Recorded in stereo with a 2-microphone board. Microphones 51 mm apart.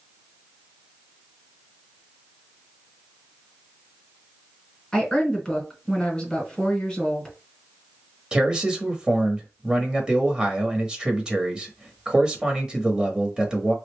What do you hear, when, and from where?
4.9 s a woman speaking: 15° left (ahead or behind), 1.6 m
8.3 s a man speaking: 15° right (ahead or behind), 0.9 m